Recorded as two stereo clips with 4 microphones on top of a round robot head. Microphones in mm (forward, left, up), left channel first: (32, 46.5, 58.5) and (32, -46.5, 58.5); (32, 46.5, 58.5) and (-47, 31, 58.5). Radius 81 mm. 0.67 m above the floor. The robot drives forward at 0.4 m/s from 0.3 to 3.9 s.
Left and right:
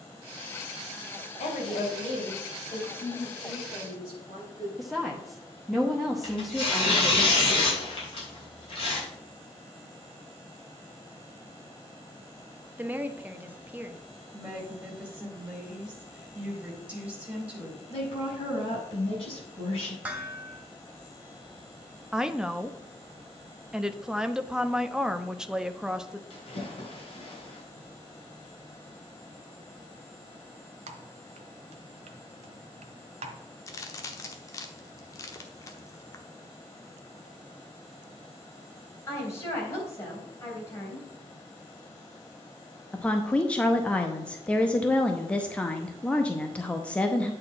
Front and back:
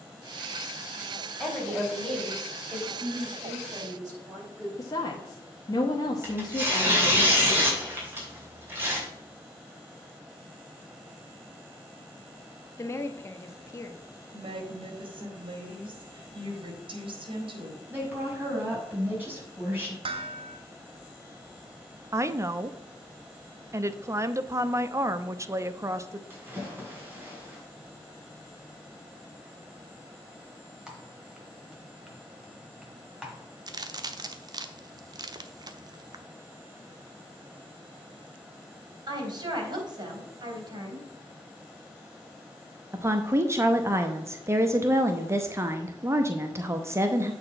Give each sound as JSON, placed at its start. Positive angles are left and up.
{"t": 1.4, "sound": "a woman speaking", "azimuth_deg": 95, "distance_m": 4.0}
{"t": 3.0, "sound": "a woman speaking", "azimuth_deg": 140, "distance_m": 4.5}
{"t": 4.8, "sound": "a woman speaking", "azimuth_deg": 0, "distance_m": 1.4}
{"t": 6.2, "sound": "tearing paper", "azimuth_deg": 130, "distance_m": 4.0}
{"t": 12.8, "sound": "a woman speaking", "azimuth_deg": -25, "distance_m": 0.9}
{"t": 14.3, "sound": "a woman speaking", "azimuth_deg": -170, "distance_m": 2.0}
{"t": 17.9, "sound": "a woman speaking", "azimuth_deg": 125, "distance_m": 5.0}
{"t": 20.0, "sound": "dishes clattering", "azimuth_deg": -170, "distance_m": 1.1}
{"t": 22.1, "sound": "a woman speaking", "azimuth_deg": -170, "distance_m": 0.6}
{"t": 26.3, "sound": "a splash", "azimuth_deg": 125, "distance_m": 4.0}
{"t": 30.9, "sound": "typing on a keyboard", "azimuth_deg": -85, "distance_m": 1.0}
{"t": 33.7, "sound": "a crack", "azimuth_deg": 150, "distance_m": 0.9}
{"t": 39.1, "sound": "a woman speaking", "azimuth_deg": 155, "distance_m": 4.0}
{"t": 42.9, "sound": "a woman speaking", "azimuth_deg": 160, "distance_m": 0.8}